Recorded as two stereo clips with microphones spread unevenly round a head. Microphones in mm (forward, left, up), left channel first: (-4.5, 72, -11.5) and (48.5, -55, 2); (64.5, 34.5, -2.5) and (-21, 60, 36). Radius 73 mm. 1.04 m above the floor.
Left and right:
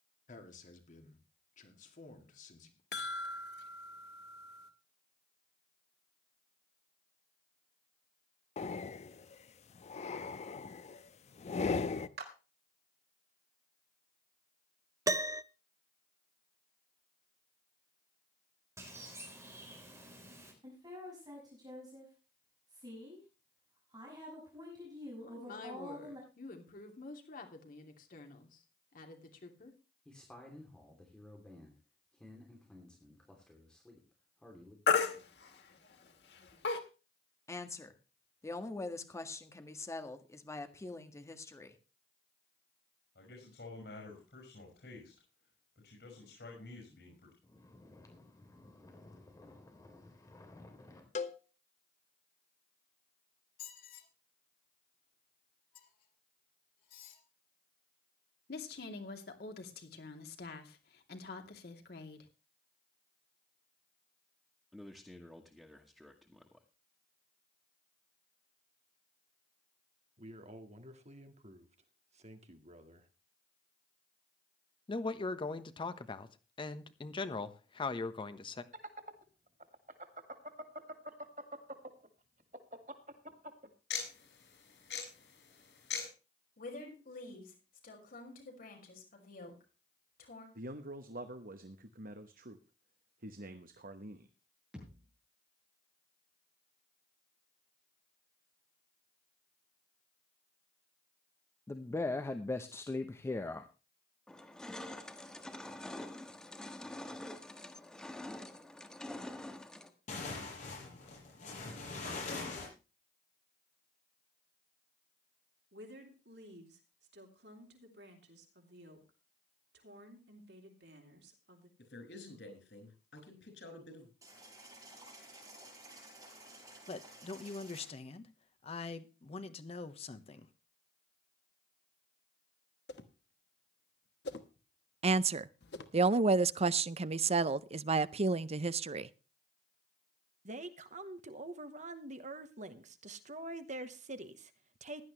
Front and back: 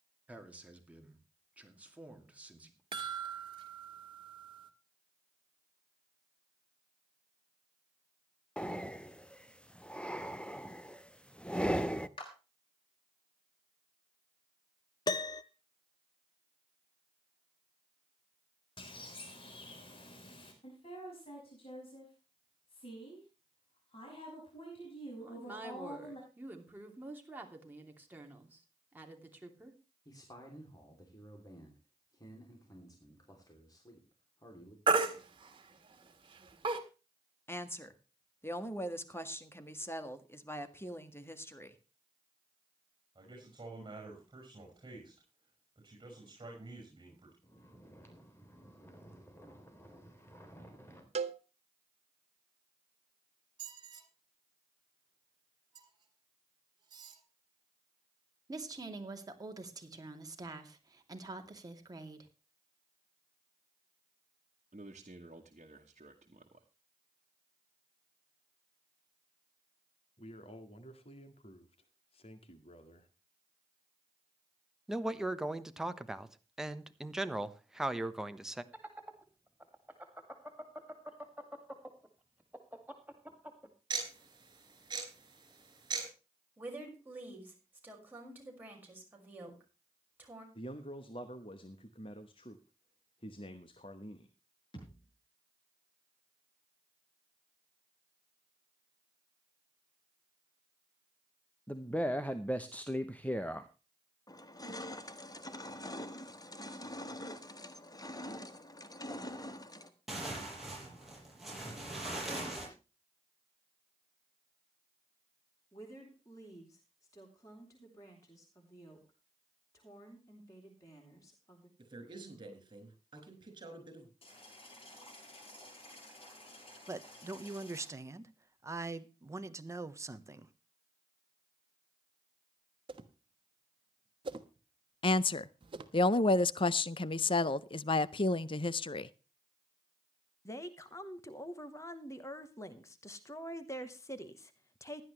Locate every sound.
0.3 s a man speaking: 85° left, 2.5 m
2.9 s a chime: 135° left, 1.5 m
8.6 s breathing: 70° left, 0.7 m
12.2 s a clap: 60° right, 2.5 m
15.1 s a piano: 85° right, 0.5 m
18.8 s a bird: 5° left, 4 m
20.6 s a woman speaking: 5° right, 6.5 m
25.2 s a woman speaking: 90° left, 3 m
30.1 s a man speaking: 30° left, 3 m
34.9 s a baby crying: 135° left, 1.9 m
37.5 s a woman speaking: 45° left, 1.7 m
43.1 s a man speaking: 125° left, 5.5 m
47.4 s snoring: 45° left, 3.5 m
51.1 s a cowbell: 150° left, 1.0 m
53.6 s a squeak: 145° left, 2 m
58.5 s a woman speaking: 110° left, 2.5 m
64.7 s a man speaking: 160° right, 1.1 m
70.2 s a man speaking: 25° right, 1.8 m
74.9 s a man speaking: 65° left, 1.2 m
78.7 s laughter: 110° right, 1.9 m
83.9 s ticking: 125° left, 6.5 m
86.6 s a woman speaking: 90° left, 5.5 m
90.5 s a man speaking: 40° right, 1.0 m
94.7 s a thud: 15° left, 8 m
101.7 s a man speaking: 45° left, 0.9 m
104.3 s crushing: 30° left, 1.5 m
110.1 s tearing paper: 80° left, 7 m
115.7 s a woman speaking: 70° right, 3.5 m
121.8 s a man speaking: 130° left, 6 m
124.2 s boiling: straight ahead, 10 m
126.9 s a man speaking: 90° left, 1.2 m
132.9 s a whoosh: 135° left, 1.2 m
135.0 s a woman speaking: 20° right, 0.5 m
140.4 s a woman speaking: 40° right, 1.1 m